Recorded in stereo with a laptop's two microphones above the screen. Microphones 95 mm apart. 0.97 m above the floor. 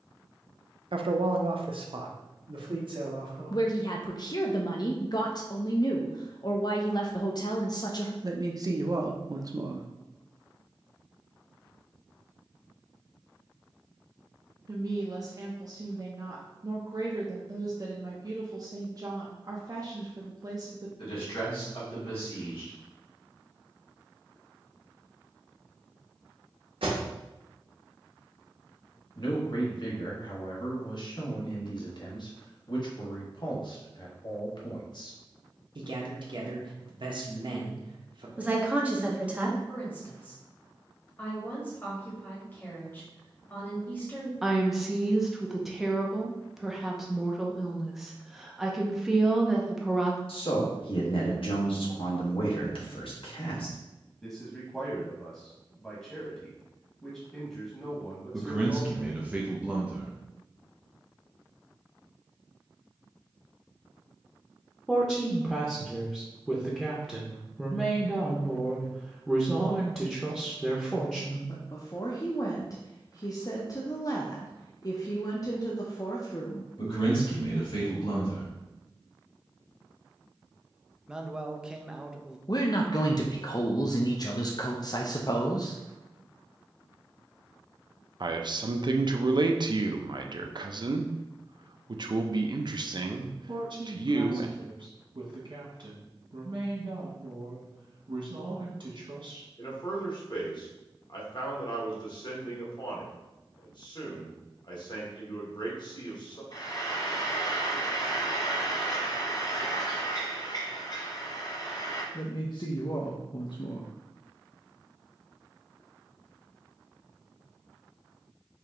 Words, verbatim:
After walling off the spot, the fleet sailed off Where he had procured the money, God only knew, or why he left the hotel in such a... Let me see you all once more. To me, less ample seem they not, nor greater than those that in my beautiful Saint John are fashioned for the place of the... The distress of the besieged. No great vigor, however, was shown in these attempts, which were repulsed at all points. He gathered together the best men. For... Was I conscious of your touch? For instance, I once occupied a carriage on an eastern... I am seized with a terrible, perhaps mortal illness. I can feel that the parox... So, he had netted Jones's quondam waiter at the first cast. This is required of us by charity, which injures no one but... But Kerensky made a fatal blunder. Fourteen passengers, with the captain, remained on board, resigned to trust their fortune. But before he went, he said to the lad, if he went into the fourth room... But Kerensky made a fatal blunder. Manuel came out of... We're not going to pick holes in each other's coats, I suppose? I have something to relate to you, my dear cousin, which will be interesting to you. Passengers, with the captain, remained on board, resigned to trust... In a further space, I found that I was descending upon it, and soon I sank into a great sea of... Let me see you all once more.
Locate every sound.
0.9 s a man speaking: 65° right (ahead or behind), 0.5 m; by 3.6 s 55° right (ahead or behind), 1.8 m
3.5 s a woman speaking: 50° left (ahead or behind), 0.6 m
8.2 s a man speaking: 40° right (ahead or behind), 0.6 m
14.7 s a woman speaking: 40° right (ahead or behind), 0.8 m
21.0 s a man speaking: 75° left (ahead or behind), 2.5 m
26.8 s an alarm: 70° right (ahead or behind), 1.3 m
29.1 s a man speaking: 55° left (ahead or behind), 1.5 m
35.8 s a man speaking: 55° right (ahead or behind), 1.2 m
38.4 s a woman speaking: 15° right (ahead or behind), 1.2 m
39.7 s a woman speaking: 20° left (ahead or behind), 1.7 m
44.4 s a woman speaking: centre (ahead or behind), 0.8 m
50.3 s a man speaking: 70° left (ahead or behind), 1.4 m
54.2 s a man speaking: 15° left (ahead or behind), 0.8 m
58.3 s a man speaking: 15° right (ahead or behind), 0.7 m
64.9 s a woman speaking: 5° left (ahead or behind), 0.6 m
71.5 s a woman speaking: 40° left (ahead or behind), 0.6 m
76.8 s a man speaking: 65° left (ahead or behind), 2.0 m
81.1 s a man speaking: 10° right (ahead or behind), 0.7 m
82.5 s a man speaking: 45° left (ahead or behind), 0.5 m
88.2 s a man speaking: 50° right (ahead or behind), 0.5 m
93.5 s a woman speaking: 55° right (ahead or behind), 1.5 m
99.6 s a man speaking: 55° left (ahead or behind), 1.2 m
106.5 s frying: 45° left (ahead or behind), 1.2 m
112.1 s a man speaking: 55° left (ahead or behind), 0.5 m